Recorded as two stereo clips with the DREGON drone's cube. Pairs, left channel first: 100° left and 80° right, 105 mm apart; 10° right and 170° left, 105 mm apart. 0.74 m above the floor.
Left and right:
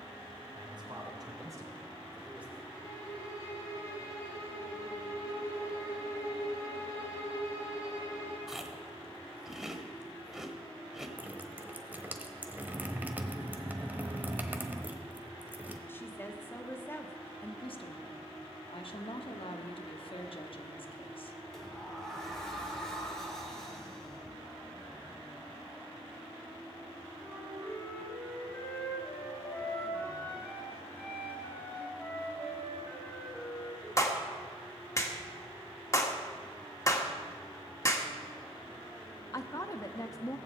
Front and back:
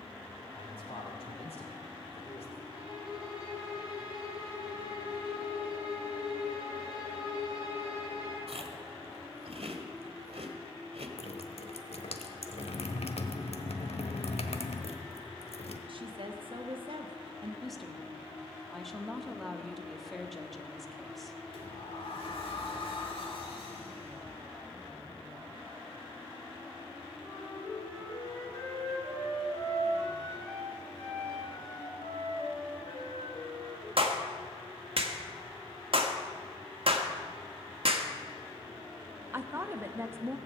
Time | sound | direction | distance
0.6 | a man speaking | 40° right | 3 m
2.7 | a violin | 40° left | 5.5 m
8.5 | chewing | 165° right | 1.6 m
11.2 | dripping | 5° right | 1.1 m
15.9 | a woman speaking | 160° left | 1.2 m
17.6 | a woman speaking | 80° left | 1.2 m
21.5 | a sliding door | 15° left | 3 m
27.2 | a flute | 30° left | 5.5 m
34.0 | a clap | 155° left | 1.5 m
39.3 | a woman speaking | 120° left | 0.8 m